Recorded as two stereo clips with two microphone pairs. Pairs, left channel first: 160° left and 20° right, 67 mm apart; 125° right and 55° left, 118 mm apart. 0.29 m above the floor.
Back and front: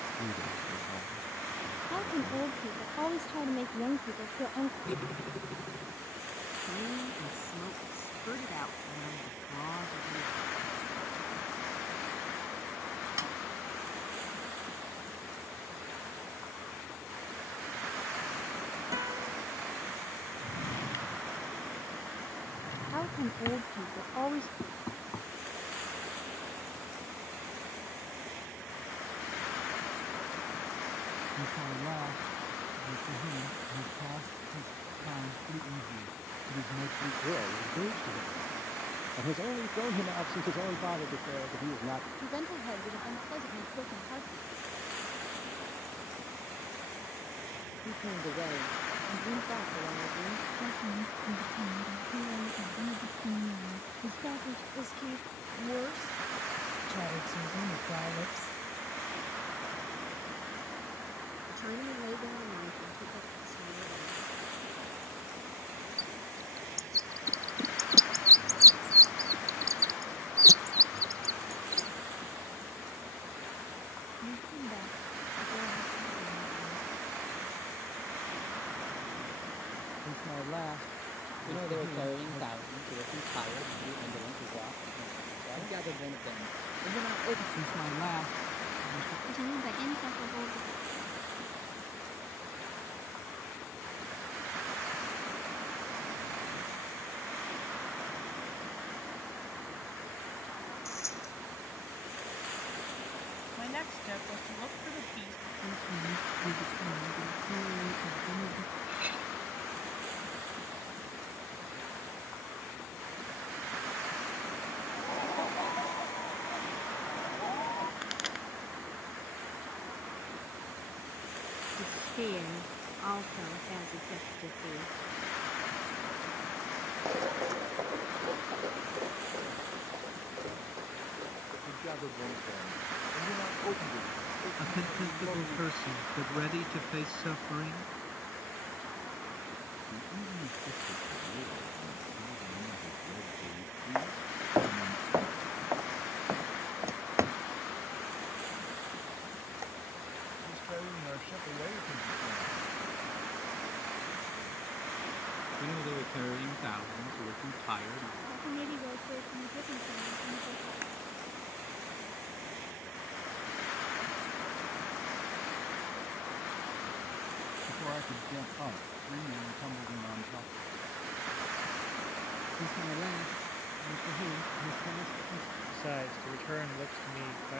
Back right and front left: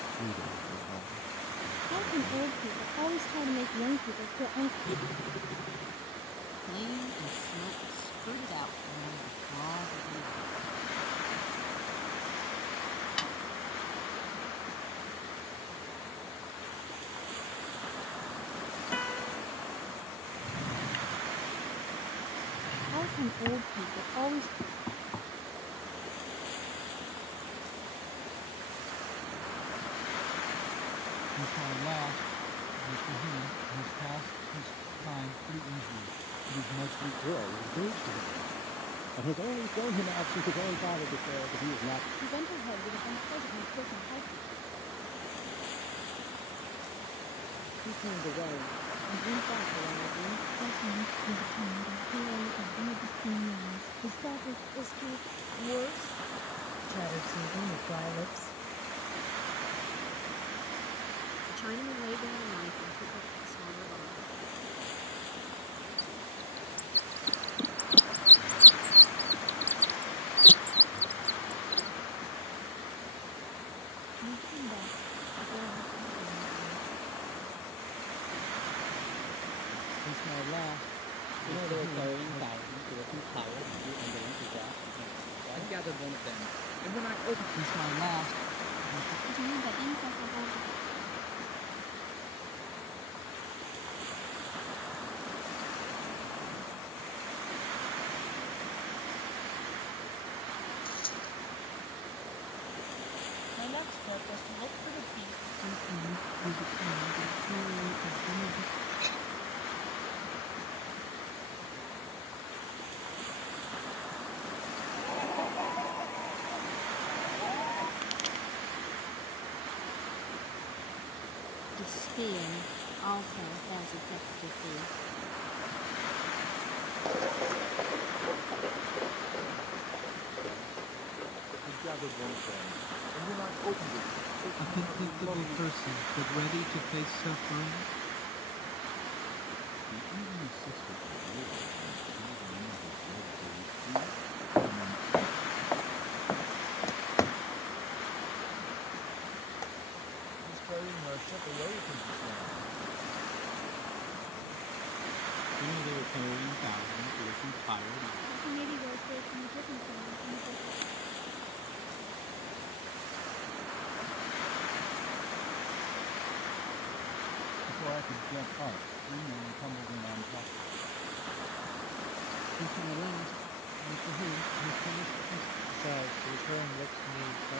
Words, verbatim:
네네. 그래서 How can old people always try to make young people feel uncomfortable? Clean and smoke spurted out from one of the broad ears. How can old people always Before last, Mister Human has passed his time pretty easily. It is mostly Yeah, he was very forgiving. And his only thrown him out since his own father declared that he is not His dental head would have unpleasantly broken heartbeats. He turned away and went back along the green Jacqueline could find a halo of blood between the eyes. His selfish Is Keith worse? Chattered Susan with dry lips. The Chinaman laid down the knife and took up the smaller bottle. When he came back, the boy had something in his mouth. Since my last, You know, Mister they were Human carrying has- firemen, so they're too tired and too indolent to walk and fend for themselves. I gathered one of them, and when I opened Since my last, Mister It's only the insufferable that My next step was to look for the beast. Jacqueline disappeared in a halo of blood. Despair also has its ecstasy. I gathered one of them, and when I opened it, there A came out contemptible lovely... person, but ready to face suffering. The only assistant for Ward when he sat in on his red days here, and Who's carrying our ship away from this land? You know, they were carrying thousands who were too tired and Captain Lady Roseberry told me different things in the book I Before I could get up, three men tumbled in on top of me. Since my last, Mister Hume has passed his... Besides, to return looks to me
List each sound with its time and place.
0.2 s a man speaking: 160° right
1.9 s a woman speaking: 75° left
4.8 s cutlery clinking: 135° right
6.7 s a woman speaking: 160° right
13.2 s a snare drum: 40° right
18.9 s a guitar: 50° right
20.4 s a drawer: 175° left
22.9 s a woman speaking: 90° left
24.6 s knocking: 170° left
31.4 s a man speaking: 40° right
37.2 s a man speaking: 105° right
42.2 s a woman speaking: 125° right
47.9 s a woman speaking: 120° right
50.6 s a woman speaking: 60° right
54.8 s a woman speaking: 100° right
61.5 s a woman speaking: 35° right
66.0 s a bird: 50° right
74.2 s a woman speaking: 100° left
80.0 s a man speaking: 135° right
81.5 s a man speaking: 70° left
85.5 s a man speaking: 20° right
87.6 s a man speaking: 100° left
89.3 s a woman speaking: 75° left
100.8 s keys jangling: 165° right
103.6 s a woman speaking: 130° right
105.6 s a woman speaking: 95° left
108.9 s a clink: 25° left
114.9 s laughter: 170° left
118.0 s a pop: 60° left
121.8 s a woman speaking: 85° right
127.0 s running footsteps: 5° left; by 132.7 s 50° right
131.7 s a man speaking: 130° left
134.6 s a man speaking: 95° right
139.9 s a man speaking: 20° left
143.9 s footsteps: 75° left; by 149.7 s 65° right
150.4 s a man speaking: 25° left
155.6 s a man speaking: 70° left
158.3 s a woman speaking: 40° left
160.8 s crushing: 25° left
167.7 s a man speaking: 85° right
172.6 s a man speaking: 90° right
175.7 s a man speaking: 130° right